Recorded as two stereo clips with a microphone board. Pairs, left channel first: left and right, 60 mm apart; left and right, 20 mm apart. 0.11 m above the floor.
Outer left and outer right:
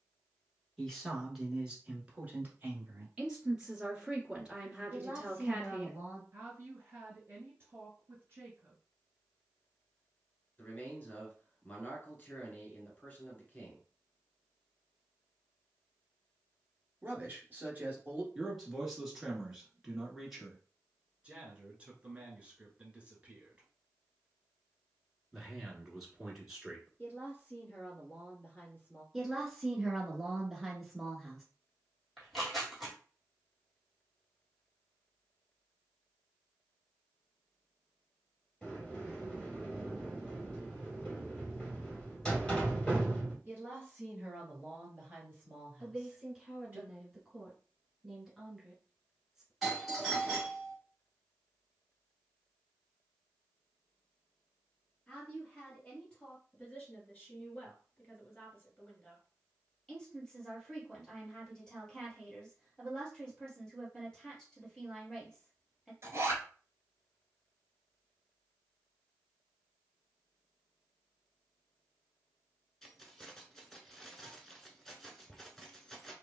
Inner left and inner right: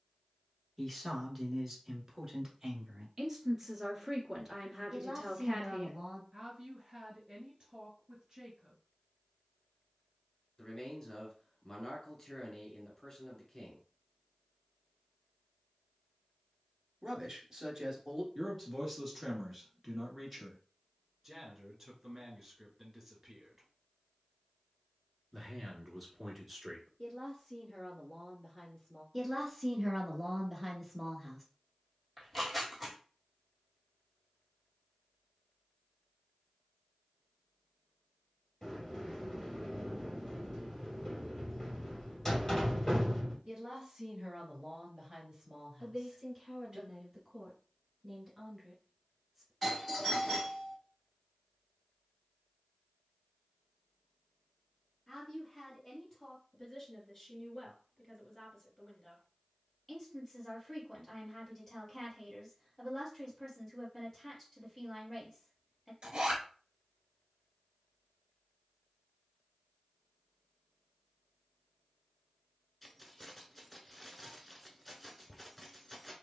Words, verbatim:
He sobbed in his impotent anger. Instances are frequent, I am happy to tell Kathy. Have you had any talk with Jacob? The remains of monarchical tyranny in the person of the king. Rubbish, such as old Europe's voiceless tremors, do not reach her. Janitor took the manuscript and disappeared. The hand was pointed straight. He had last seen her on the lawn behind the small He had last seen her on the lawn behind the small house. He had last seen her on the lawn behind the small house. A base and cowardly knight of the court, named Andret. Have you had any talk? The position of this she knew well, because it was opposite the window. Instances are frequent, I am happy to tell cat-haters, of illustrious persons who have been attached to the feline race. And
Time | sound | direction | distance
0.8 | a man speaking | 10° left (ahead or behind) | 1.2 m
3.2 | a woman speaking | 10° right (ahead or behind) | 1.4 m
4.9 | a woman speaking | 30° right (ahead or behind) | 1.7 m
6.3 | a woman speaking | 40° right (ahead or behind) | 1.8 m
10.6 | a man speaking | 25° left (ahead or behind) | 1.1 m
17.0 | a man speaking | 30° right (ahead or behind) | 1.2 m
18.4 | a man speaking | 5° right (ahead or behind) | 1.2 m
21.2 | a man speaking | 20° right (ahead or behind) | 1.1 m
25.3 | a man speaking | 5° right (ahead or behind) | 1.1 m
27.0 | a woman speaking | 25° left (ahead or behind) | 1.8 m
29.1 | a woman speaking | 5° right (ahead or behind) | 1.3 m
32.2 | tearing paper | centre (ahead or behind) | 1.4 m
38.6 | a sliding door | 15° left (ahead or behind) | 1.6 m
43.5 | a woman speaking | 25° right (ahead or behind) | 1.9 m
45.8 | a woman speaking | 10° right (ahead or behind) | 1.2 m
49.6 | a doorbell | centre (ahead or behind) | 1.7 m
55.1 | a woman speaking | 15° left (ahead or behind) | 1.5 m
56.5 | a woman speaking | 25° left (ahead or behind) | 1.9 m
59.9 | a woman speaking | 5° left (ahead or behind) | 1.6 m
66.0 | a zipper | 45° right (ahead or behind) | 1.1 m
72.8 | keys jangling | 5° left (ahead or behind) | 0.8 m